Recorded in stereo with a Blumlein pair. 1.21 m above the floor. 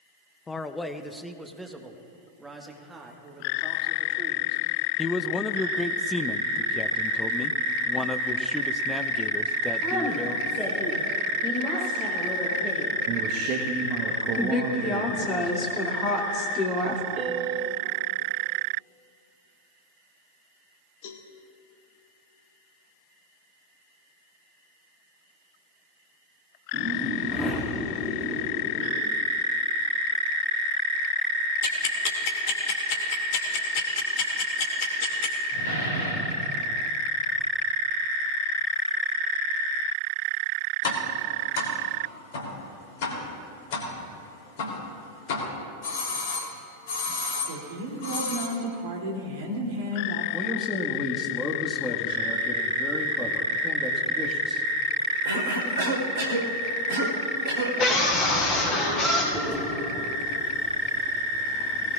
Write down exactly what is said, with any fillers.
Far away, the sea was visible, rising high over the tops of the trees. He was one of your great seamen, the captain told me. One of your shrewdest navigators, that D'Urville. said he. You must have a little pity. He was shaking by a cold. The big piazza is for the hot, still after. Williamson and Lease load the sledges and are getting very clever and expeditious.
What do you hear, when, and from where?
0.5 s a man speaking: 15° left, 0.6 m; by 4.6 s 20° right, 3 m
5.0 s a man speaking: 10° left, 0.7 m
9.8 s a woman speaking: straight ahead, 4 m
13.1 s a man speaking: 40° right, 1.3 m
14.4 s a woman speaking: 30° left, 2.5 m
17.2 s a piano: 30° right, 0.9 m
21.0 s a cowbell: 50° left, 1.5 m
26.7 s a whoosh: 10° left, 2.5 m
31.6 s ticking: 50° left, 2.5 m
35.5 s a door slam: 65° right, 4 m
40.8 s tapping: 55° left, 3 m
45.8 s a doorbell: 55° left, 3.5 m
47.5 s a woman speaking: 60° right, 3 m
50.3 s a man speaking: 10° left, 1.8 m
55.2 s a cough: 65° right, 4 m
57.8 s a scream: 25° left, 6 m
59.3 s chewing: 10° right, 3.5 m